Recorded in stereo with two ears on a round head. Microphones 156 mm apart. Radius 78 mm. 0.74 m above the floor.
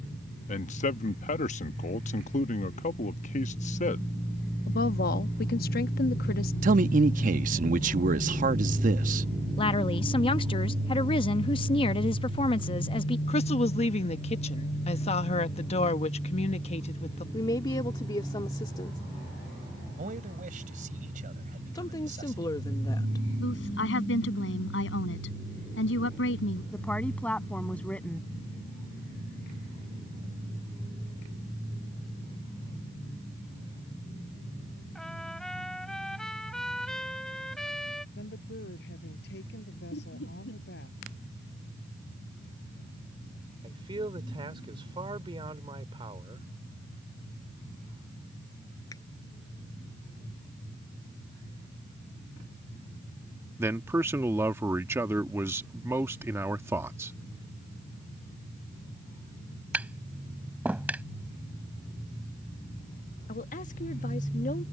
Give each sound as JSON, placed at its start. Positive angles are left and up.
{"t": 0.5, "sound": "a man speaking", "side_deg": 40}
{"t": 4.7, "sound": "a woman speaking", "side_deg": 55}
{"t": 6.6, "sound": "a man speaking", "side_deg": -45}
{"t": 9.6, "sound": "a woman speaking", "side_deg": 30}
{"t": 13.3, "sound": "a woman speaking", "side_deg": 35}
{"t": 17.3, "sound": "a woman speaking", "side_deg": 25}
{"t": 20.0, "sound": "a man speaking", "side_deg": -45}
{"t": 21.8, "sound": "a woman speaking", "side_deg": 20}
{"t": 23.4, "sound": "a woman speaking", "side_deg": 75}
{"t": 26.7, "sound": "a woman speaking", "side_deg": 5}
{"t": 35.0, "sound": "a trumpet", "side_deg": 0}
{"t": 38.1, "sound": "a woman speaking", "side_deg": 60}
{"t": 39.9, "sound": "laughter", "side_deg": 65}
{"t": 43.6, "sound": "a man speaking", "side_deg": -25}
{"t": 48.9, "sound": "a finger snap", "side_deg": 20}
{"t": 53.6, "sound": "a man speaking", "side_deg": -15}
{"t": 59.7, "sound": "tapping", "side_deg": -10}
{"t": 63.3, "sound": "a woman speaking", "side_deg": 45}